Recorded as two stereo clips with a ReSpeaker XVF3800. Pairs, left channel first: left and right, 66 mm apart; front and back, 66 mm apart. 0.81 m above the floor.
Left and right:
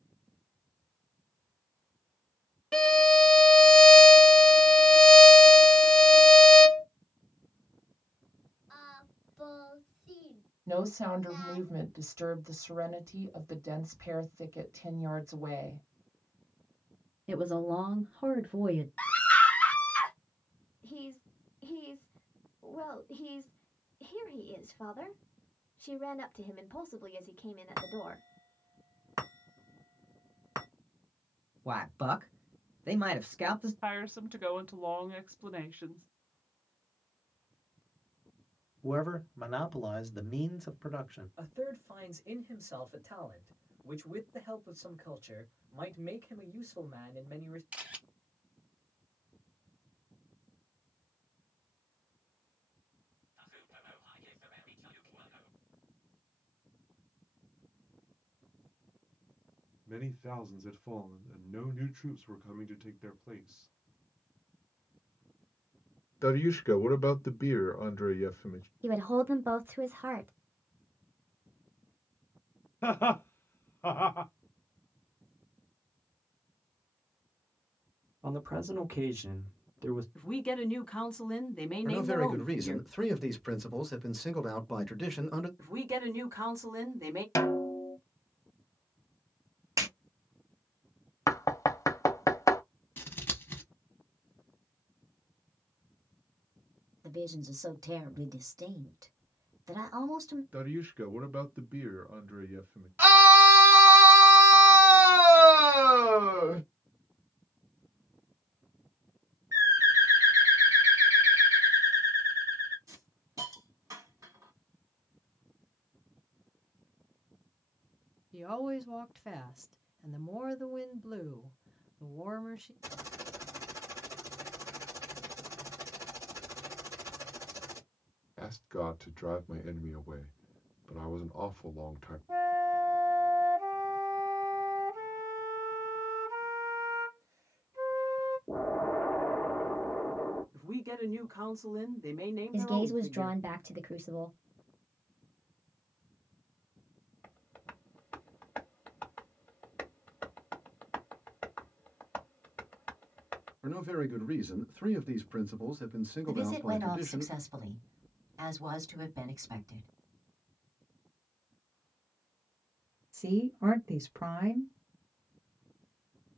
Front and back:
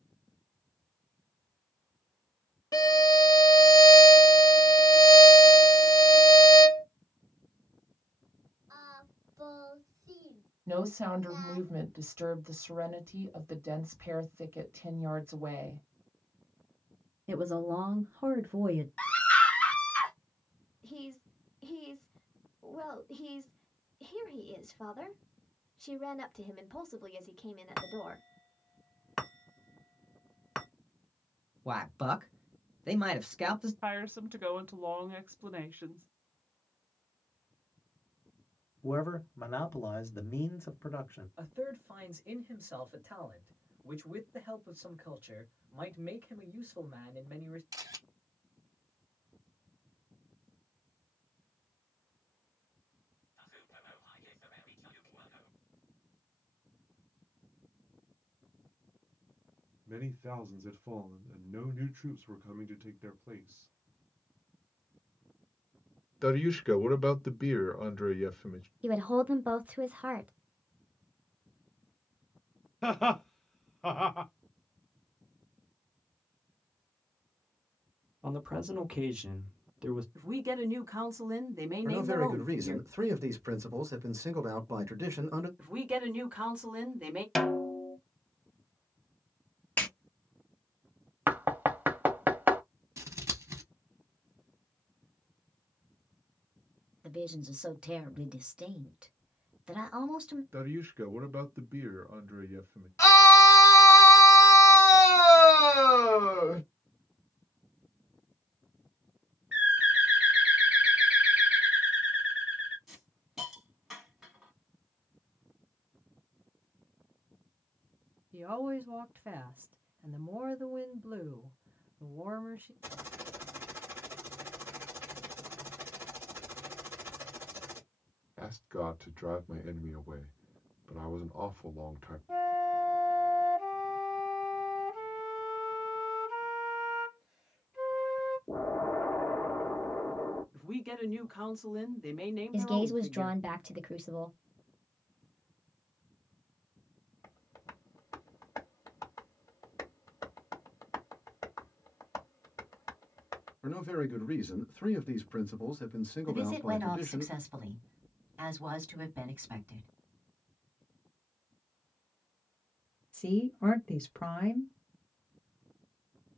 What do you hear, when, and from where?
2.7 s a violin: 10° left, 0.5 m
8.7 s singing: straight behind, 1.3 m
10.7 s a woman speaking: 130° right, 1.4 m
17.3 s a woman speaking: 150° right, 0.6 m
19.0 s a scream: 45° left, 0.7 m
20.8 s a woman speaking: 75° left, 1.0 m
27.8 s a chime: 85° right, 1.2 m
31.6 s a man speaking: 110° right, 0.7 m
33.8 s a woman speaking: 140° right, 0.6 m
38.8 s a man speaking: straight ahead, 0.7 m
41.4 s a man speaking: 125° right, 1.6 m
47.7 s a camera shutter: 160° right, 0.8 m
53.4 s whispering: 40° right, 1.5 m
59.9 s a man speaking: 160° right, 0.6 m
66.2 s a man speaking: 75° left, 0.6 m
68.8 s a woman speaking: 125° right, 0.6 m
72.8 s laughter: 85° left, 0.7 m
78.2 s a man speaking: 110° right, 1.1 m
80.2 s a woman speaking: 160° left, 1.0 m
81.8 s a man speaking: straight behind, 0.9 m
85.6 s a woman speaking: 110° right, 1.5 m
87.3 s a snare drum: 85° left, 0.6 m
89.8 s a clap: 65° right, 1.0 m
91.3 s knocking: 120° left, 0.6 m
93.0 s scissors: 145° left, 0.7 m
97.0 s a woman speaking: 105° right, 1.0 m
100.5 s a man speaking: 145° right, 0.7 m
103.0 s a scream: 35° right, 1.5 m
109.5 s a bird: 110° right, 1.8 m
112.9 s a hiss: 95° right, 1.6 m
118.3 s a woman speaking: 175° right, 0.5 m
122.8 s typing on a keyboard: 125° right, 1.4 m
128.4 s a man speaking: 160° left, 0.8 m
132.3 s a flute: 100° right, 0.9 m
138.5 s an explosion: 20° left, 0.8 m
140.5 s a woman speaking: 95° right, 1.0 m
142.5 s a woman speaking: 110° right, 0.6 m
147.2 s tapping: 25° left, 0.9 m
153.6 s a man speaking: 45° right, 0.9 m
156.3 s a woman speaking: 115° right, 1.7 m
163.1 s a woman speaking: 70° right, 0.7 m